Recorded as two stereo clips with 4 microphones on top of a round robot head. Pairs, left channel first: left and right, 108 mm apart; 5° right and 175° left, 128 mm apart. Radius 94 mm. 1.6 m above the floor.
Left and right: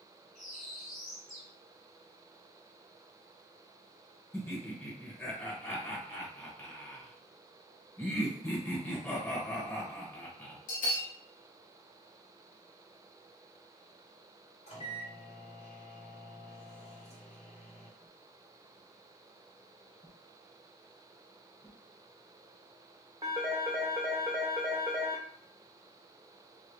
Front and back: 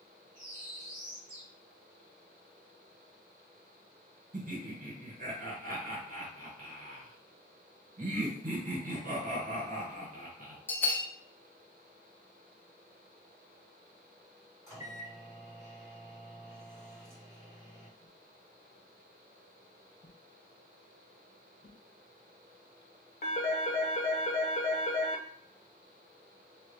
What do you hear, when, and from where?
0.3 s a bird: 175° left, 1.8 m
4.3 s laughter: 160° left, 1.9 m
10.7 s a bell: 70° left, 0.9 m
14.7 s a microwave: 110° left, 2.0 m
18.0 s a whoosh: 25° left, 1.1 m
23.2 s a phone ringing: 30° right, 0.5 m